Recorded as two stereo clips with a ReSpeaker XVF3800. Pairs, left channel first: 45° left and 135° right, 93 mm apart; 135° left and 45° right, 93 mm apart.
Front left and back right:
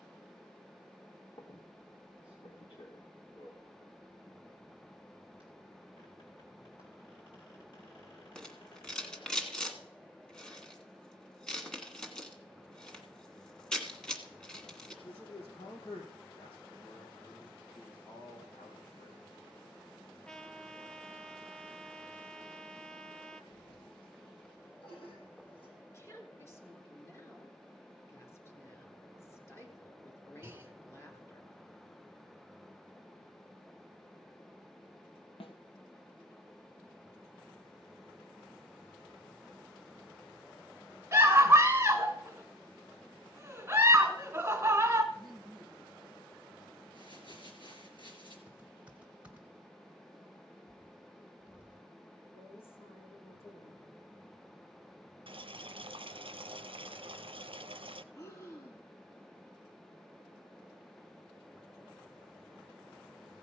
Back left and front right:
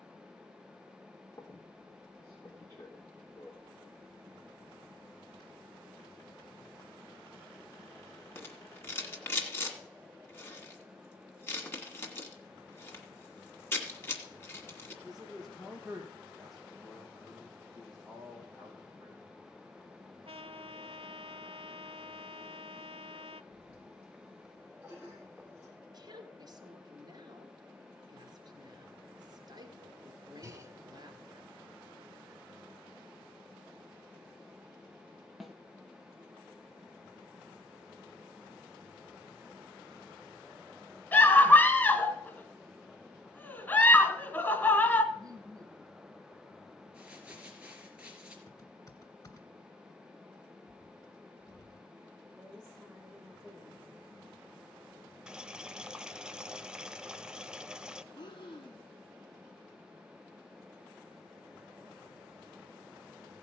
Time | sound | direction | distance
1.4 | a squeak | 80° left | 3 m
8.3 | a rattle | 115° left | 1.8 m
15.0 | a man speaking | 45° left | 5 m
20.2 | a trumpet | 40° right | 0.6 m
23.5 | a toilet flushing | 35° left | 6 m
25.8 | a woman speaking | 10° right | 3 m
30.4 | a clunk | 80° right | 0.9 m
35.4 | a snare drum | 45° left | 1.3 m
41.1 | a scream | straight behind | 1.6 m
45.1 | laughter | 45° right | 1.7 m
46.9 | crumpling | 35° left | 3 m
48.5 | typing on a keyboard | 155° left | 2 m
52.3 | a woman speaking | 40° left | 10 m
55.3 | boiling | 125° right | 0.6 m
58.1 | breathing | 100° left | 1.9 m